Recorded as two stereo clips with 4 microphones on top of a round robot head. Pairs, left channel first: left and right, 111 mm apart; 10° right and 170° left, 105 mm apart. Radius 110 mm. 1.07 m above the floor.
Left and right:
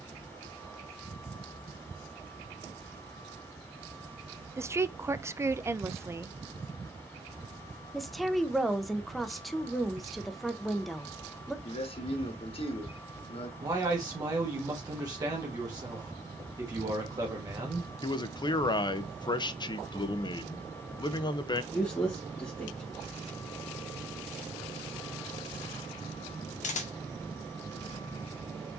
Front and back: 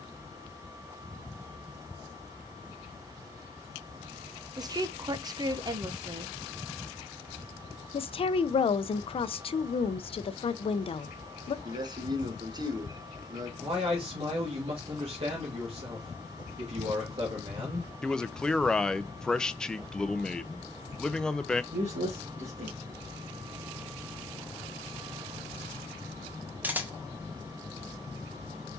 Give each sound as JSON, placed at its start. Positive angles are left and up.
{"t": 4.6, "sound": "a woman speaking", "azimuth_deg": -150, "distance_m": 0.6}
{"t": 7.9, "sound": "a woman speaking", "azimuth_deg": 0, "distance_m": 0.6}
{"t": 11.7, "sound": "a man speaking", "azimuth_deg": 120, "distance_m": 1.7}
{"t": 13.6, "sound": "a man speaking", "azimuth_deg": -150, "distance_m": 1.4}
{"t": 18.0, "sound": "a man speaking", "azimuth_deg": 70, "distance_m": 0.7}
{"t": 21.7, "sound": "a man speaking", "azimuth_deg": 170, "distance_m": 1.7}
{"t": 26.6, "sound": "a camera shutter", "azimuth_deg": 95, "distance_m": 1.2}